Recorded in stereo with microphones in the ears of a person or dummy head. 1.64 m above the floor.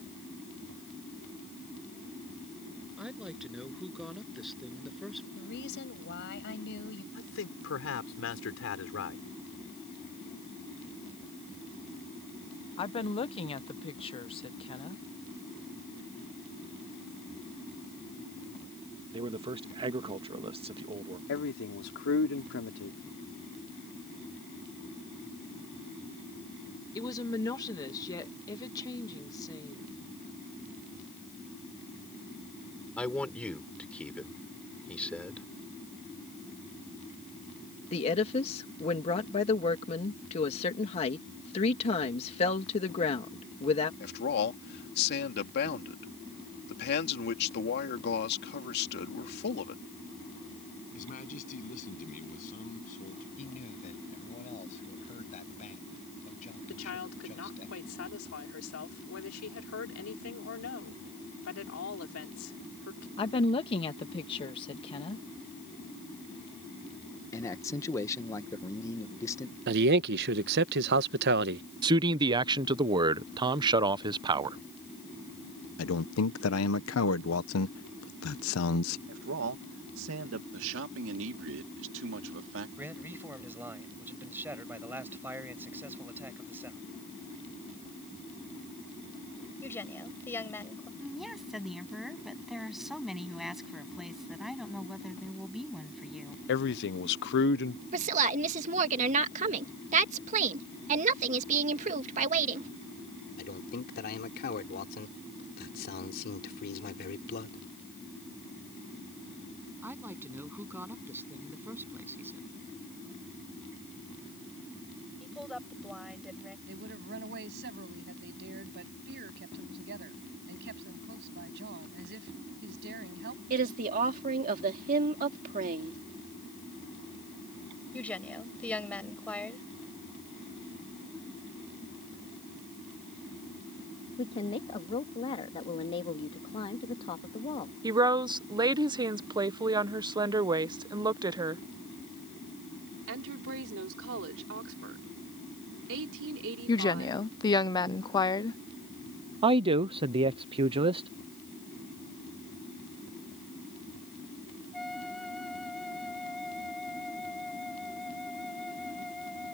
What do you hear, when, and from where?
3.0 s a woman speaking: 5° right (ahead or behind); by 5.2 s centre (ahead or behind)
5.3 s a woman speaking: 60° left (ahead or behind)
7.1 s a man speaking: 75° left (ahead or behind)
12.8 s a woman speaking: 30° left (ahead or behind)
19.1 s a man speaking: 25° right (ahead or behind)
21.3 s a man speaking: 70° left (ahead or behind)
26.9 s a woman speaking: 20° left (ahead or behind)
33.0 s a man speaking: 5° left (ahead or behind)
37.9 s a woman speaking: 35° left (ahead or behind)
44.0 s a man speaking: 60° left (ahead or behind)
51.0 s a man speaking: 45° left (ahead or behind)
53.4 s a man speaking: 40° left (ahead or behind)
56.7 s a woman speaking: 85° left
63.2 s a woman speaking: 30° left (ahead or behind)
67.3 s a man speaking: 20° left (ahead or behind)
69.7 s a man speaking: 60° right (ahead or behind)
71.8 s a man speaking: 20° right (ahead or behind)
75.8 s a man speaking: 80° left
79.1 s a man speaking: 75° right (ahead or behind)
80.5 s a man speaking: 80° right
82.8 s a man speaking: 15° right (ahead or behind)
89.6 s a woman speaking: 10° left (ahead or behind)
91.0 s a woman speaking: 5° right (ahead or behind)
96.5 s a man speaking: 65° left (ahead or behind)
97.9 s a woman speaking: 45° right (ahead or behind)
103.4 s a man speaking: 55° left (ahead or behind)
109.8 s a woman speaking: 15° right (ahead or behind)
115.2 s a woman speaking: 5° right (ahead or behind)
116.7 s a woman speaking: 60° right (ahead or behind)
123.5 s a woman speaking: 50° right (ahead or behind)
127.9 s a woman speaking: 5° left (ahead or behind)
134.2 s a woman speaking: 35° left (ahead or behind)
137.8 s a woman speaking: 20° right (ahead or behind)
143.1 s a woman speaking: 80° right
146.7 s a woman speaking: 25° left (ahead or behind)
149.4 s a man speaking: 25° right (ahead or behind)
154.7 s a flute: centre (ahead or behind)